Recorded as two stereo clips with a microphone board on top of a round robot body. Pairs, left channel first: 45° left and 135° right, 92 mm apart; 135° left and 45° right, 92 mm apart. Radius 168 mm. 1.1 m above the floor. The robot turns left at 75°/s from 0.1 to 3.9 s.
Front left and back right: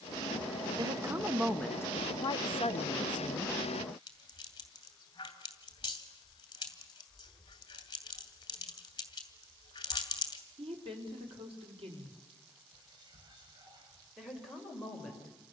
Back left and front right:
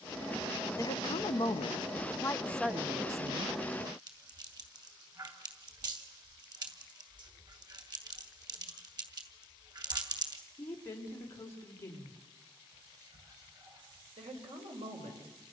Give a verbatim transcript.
It had come a moment, quite sudden it seemed. He had been to the coast of Guinea. There had come a moment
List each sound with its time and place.
0.8 s a woman speaking: 175° right, 1.2 m; by 3.5 s 20° right, 1.2 m
4.1 s a rattle: straight ahead, 2.5 m
10.6 s a woman speaking: 160° right, 4.5 m
12.7 s whispering: 90° right, 8 m
14.2 s a woman speaking: 45° right, 5.5 m